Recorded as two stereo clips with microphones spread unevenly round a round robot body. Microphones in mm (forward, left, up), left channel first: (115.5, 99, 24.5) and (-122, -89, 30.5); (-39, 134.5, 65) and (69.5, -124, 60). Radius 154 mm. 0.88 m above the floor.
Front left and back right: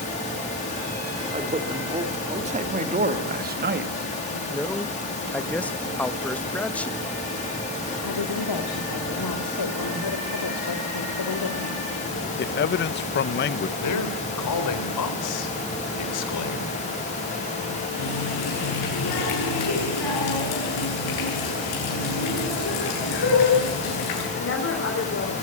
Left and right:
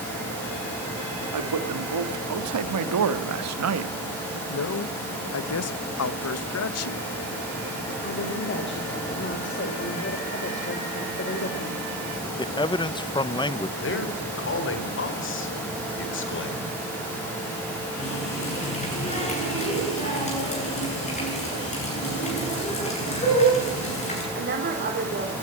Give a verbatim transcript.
Looks like my door last night. No, I guess I'll first grab you. The evidence from language. They're calling us, he exclaimed. A number of other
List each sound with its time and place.
1.3 s a man speaking: 70° right, 3.5 m; by 4.4 s 95° right, 1.5 m
4.5 s a man speaking: 120° left, 1.3 m
8.0 s a woman speaking: 60° left, 3 m
12.4 s a man speaking: 50° left, 0.6 m
13.8 s a man speaking: 65° left, 4 m
18.0 s a running tap: 45° left, 10 m
24.4 s a woman speaking: 15° right, 3.5 m